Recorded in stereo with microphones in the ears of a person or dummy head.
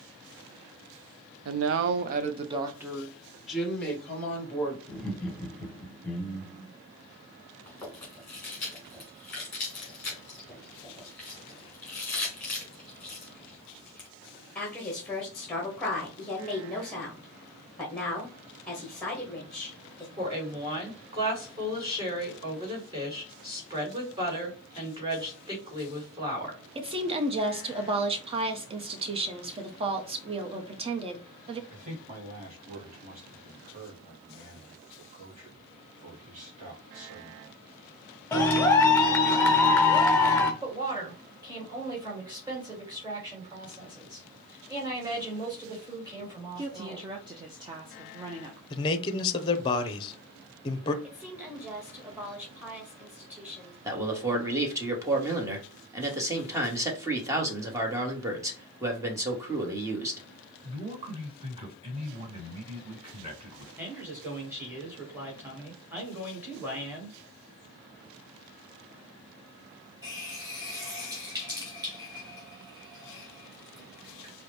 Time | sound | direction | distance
1.4 | a man speaking | 85° right | 0.6 m
4.9 | laughter | 5° left (ahead or behind) | 1.7 m
7.7 | chewing | 10° left (ahead or behind) | 1.7 m
14.6 | a woman speaking | 10° left (ahead or behind) | 1.0 m
20.2 | a woman speaking | 20° right (ahead or behind) | 2.5 m
26.8 | a woman speaking | 30° right (ahead or behind) | 0.9 m
31.7 | a man speaking | 40° right (ahead or behind) | 1.6 m
38.3 | a clap | 15° left (ahead or behind) | 0.6 m
40.6 | a woman speaking | 15° right (ahead or behind) | 2.5 m
46.5 | a woman speaking | 20° right (ahead or behind) | 0.5 m
48.7 | a man speaking | 25° left (ahead or behind) | 0.7 m
51.0 | a woman speaking | 5° right (ahead or behind) | 1.5 m
53.9 | a man speaking | 15° right (ahead or behind) | 1.3 m
60.6 | a man speaking | 30° right (ahead or behind) | 2.5 m
63.8 | a man speaking | 10° right (ahead or behind) | 2 m
70.0 | a running tap | 15° right (ahead or behind) | 1.0 m